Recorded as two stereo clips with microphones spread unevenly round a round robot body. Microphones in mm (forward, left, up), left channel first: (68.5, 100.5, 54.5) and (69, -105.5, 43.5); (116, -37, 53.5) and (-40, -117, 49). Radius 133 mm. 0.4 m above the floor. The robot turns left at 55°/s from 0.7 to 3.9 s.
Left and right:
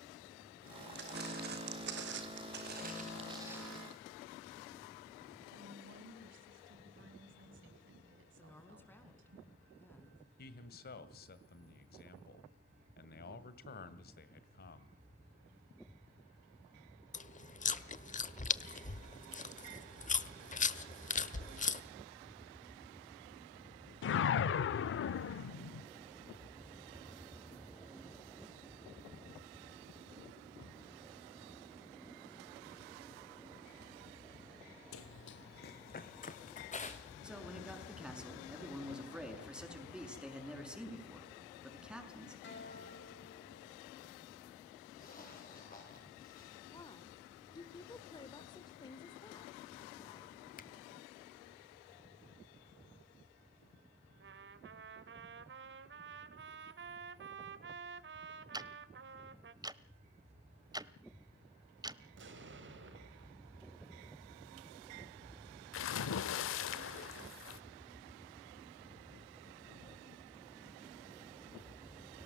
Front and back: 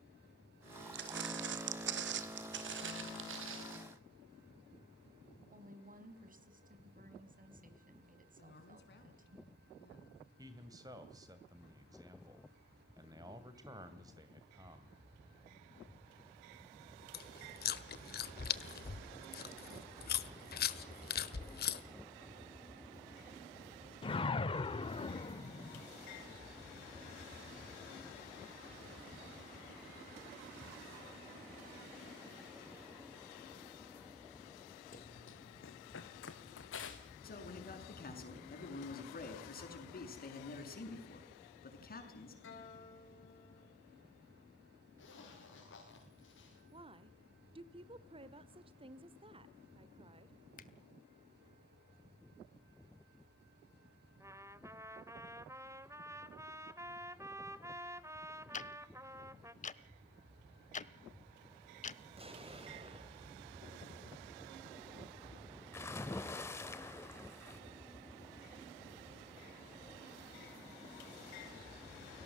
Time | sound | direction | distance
0.9 | footsteps | 140° right | 1.9 m
5.5 | a woman speaking | 115° right | 4 m
8.4 | a woman speaking | 10° left | 4.5 m
10.4 | a man speaking | 135° left | 2 m
17.1 | chewing | 40° left | 1.3 m
24.0 | a whoosh | 85° left | 0.6 m
30.6 | a cupboard door | 75° left | 4.5 m
34.9 | running footsteps | 90° left | 0.9 m
37.2 | a man speaking | 5° right | 6 m
42.4 | a guitar | 60° left | 5.5 m
45.0 | a zipper | 45° left | 9 m
46.7 | a woman speaking | 160° left | 1.1 m
50.6 | a finger snap | 50° left | 1.6 m
54.2 | a trumpet | 80° right | 1.3 m
58.5 | ticking | 20° right | 1.1 m
62.1 | an explosion | 100° right | 3 m
65.7 | a splash | 105° left | 0.7 m